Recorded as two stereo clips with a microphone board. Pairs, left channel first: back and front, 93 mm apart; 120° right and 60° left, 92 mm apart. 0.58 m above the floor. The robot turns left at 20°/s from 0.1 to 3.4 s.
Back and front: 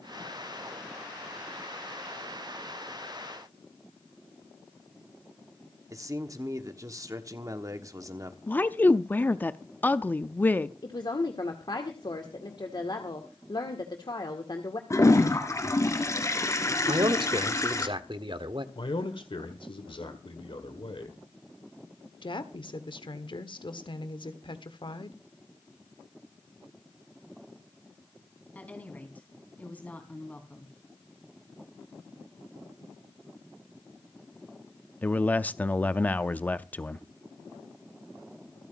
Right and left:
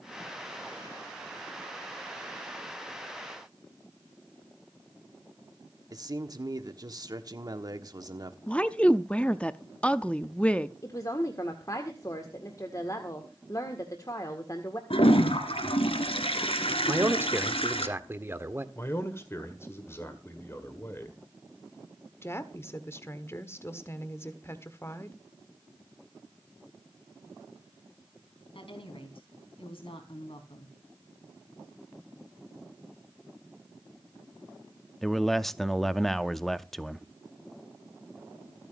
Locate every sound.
5.9 s a man speaking: 35° left, 1.3 m
8.5 s a woman speaking: 170° right, 0.6 m
10.8 s a woman speaking: 160° right, 1.8 m
14.9 s a toilet flushing: 125° right, 2 m
16.9 s a man speaking: 5° right, 1.2 m
18.8 s a man speaking: straight behind, 1.7 m
22.2 s a woman speaking: straight behind, 1.4 m
28.6 s a woman speaking: 105° right, 4 m
35.0 s a man speaking: 160° left, 0.6 m